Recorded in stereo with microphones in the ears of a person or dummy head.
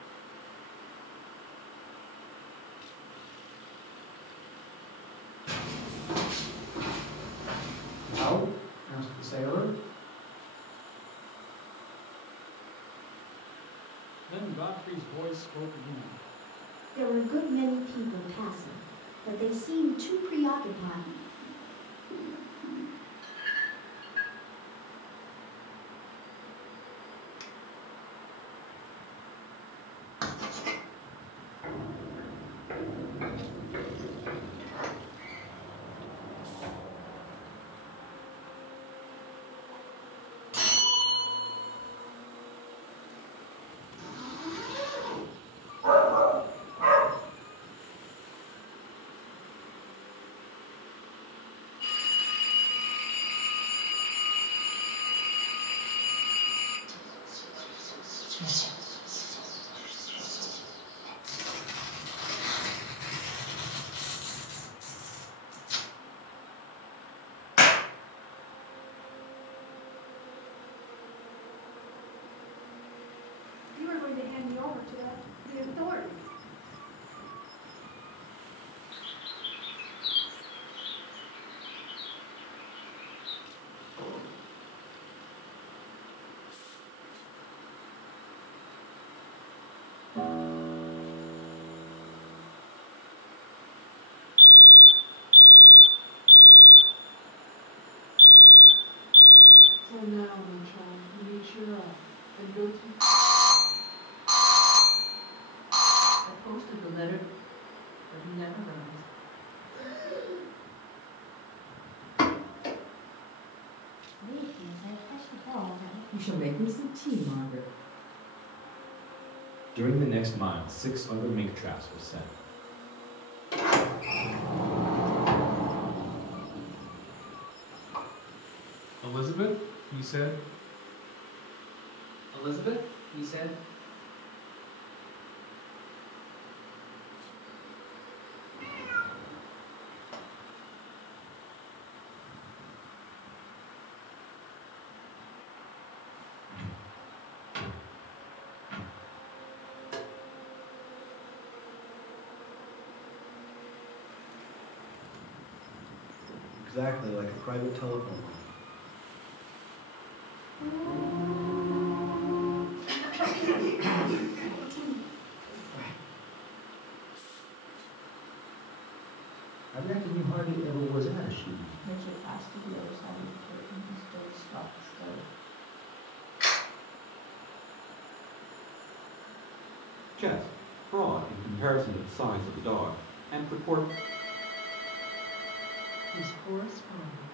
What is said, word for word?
How? Asked the sailor. Then Godfrey's voice spoke again. There were a good many people passing, but they seemed too preoccupied. You were going to hand me over to the, the authorities. So now, my child, you need cheer up and go to... I posted the letter, but he never arrives. You shall make me some tea, Margaret. During the next mile, six other mink traps were set. Elizabeth, he said. Elizabeth, he said. Exactly like a private telephone line. I reckon you hardly ever was at a shooting. Richard passed to the other side of the curtain and stood stock still. Chest, broad in comparison to the size of the dog, and purport... His correspondent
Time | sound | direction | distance
5.5 | footsteps | 15° right (ahead or behind) | 1.5 m
8.1 | a man speaking | 25° left (ahead or behind) | 1.4 m
14.3 | a man speaking | 60° left (ahead or behind) | 0.5 m
16.9 | a woman speaking | 60° right (ahead or behind) | 1.5 m
21.1 | boiling | 15° right (ahead or behind) | 1.0 m
23.2 | a clink | 20° right (ahead or behind) | 0.7 m
27.4 | a finger snap | 20° left (ahead or behind) | 0.7 m
30.2 | writing | 80° right | 1.0 m
31.6 | footsteps | 15° right (ahead or behind) | 1.6 m
34.6 | a sliding door | 30° right (ahead or behind) | 1.1 m
40.5 | a bell | 15° right (ahead or behind) | 0.9 m
44.0 | a zipper | centre (ahead or behind) | 0.9 m
45.8 | a shout | 60° right (ahead or behind) | 1.7 m
51.8 | a phone ringing | 25° left (ahead or behind) | 0.6 m
56.9 | whispering | 55° right (ahead or behind) | 0.9 m
61.2 | tearing paper | 60° left (ahead or behind) | 0.7 m
67.6 | a clap | 45° left (ahead or behind) | 0.5 m
73.8 | a woman speaking | 85° right | 0.8 m
78.9 | a bird | 30° left (ahead or behind) | 0.5 m
84.0 | an explosion | 20° left (ahead or behind) | 1.8 m
90.2 | a guitar | 45° right (ahead or behind) | 1.9 m
94.4 | a fire alarm | 10° right (ahead or behind) | 0.8 m
99.8 | a woman speaking | centre (ahead or behind) | 2.0 m
103.0 | a doorbell | 25° right (ahead or behind) | 0.7 m
106.3 | a woman speaking | 80° right | 1.1 m
109.7 | breathing | 35° right (ahead or behind) | 1.3 m
112.2 | a pop | 20° left (ahead or behind) | 0.6 m
114.2 | a woman speaking | 70° left (ahead or behind) | 0.7 m
116.1 | a woman speaking | 60° right (ahead or behind) | 0.7 m
119.8 | a man speaking | 50° right (ahead or behind) | 1.6 m
123.5 | a sliding door | 20° left (ahead or behind) | 1.1 m
129.0 | a man speaking | 65° left (ahead or behind) | 0.7 m
132.3 | a man speaking | 60° right (ahead or behind) | 1.6 m
138.5 | a cat meowing | 35° right (ahead or behind) | 1.1 m
140.1 | a pop | 5° left (ahead or behind) | 0.8 m
146.5 | a cupboard door | 60° right (ahead or behind) | 0.9 m
149.9 | tapping | 45° right (ahead or behind) | 0.6 m
156.6 | a man speaking | 5° right (ahead or behind) | 0.8 m
160.6 | singing | centre (ahead or behind) | 1.4 m
162.8 | throat clearing | 45° right (ahead or behind) | 1.0 m
169.7 | a man speaking | 15° left (ahead or behind) | 0.9 m
171.8 | a woman speaking | 35° right (ahead or behind) | 1.4 m
176.4 | a camera shutter | 50° left (ahead or behind) | 1.6 m
180.2 | a man speaking | 25° right (ahead or behind) | 0.6 m
183.9 | a ringtone | 55° right (ahead or behind) | 1.1 m
186.1 | a woman speaking | 30° left (ahead or behind) | 0.6 m